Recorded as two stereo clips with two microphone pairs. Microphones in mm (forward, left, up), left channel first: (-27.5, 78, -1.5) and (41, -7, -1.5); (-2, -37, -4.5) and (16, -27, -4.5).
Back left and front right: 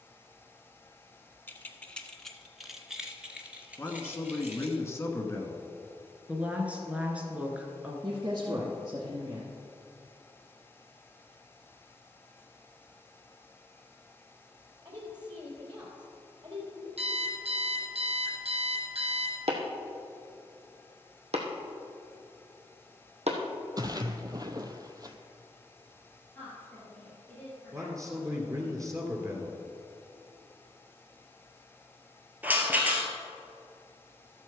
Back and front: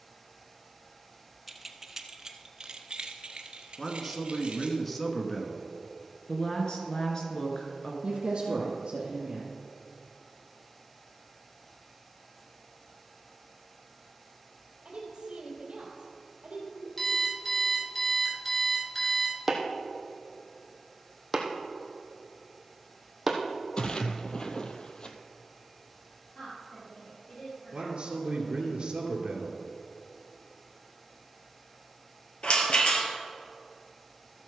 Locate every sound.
1.5 s keys jangling: 110° left, 0.8 m; by 4.8 s 20° left, 1.9 m
3.8 s a man speaking: 145° left, 1.3 m
6.3 s a woman speaking: 125° right, 1.8 m
8.0 s a woman speaking: 10° right, 1.9 m
14.8 s a woman speaking: 5° right, 3 m
17.0 s an alarm clock: 70° right, 2.5 m
19.5 s chopping: 60° right, 1.8 m
23.8 s a splash: 105° right, 0.8 m
26.4 s a woman speaking: 155° right, 2.5 m
27.7 s a man speaking: straight ahead, 2.5 m
32.4 s a rattle: 125° right, 1.6 m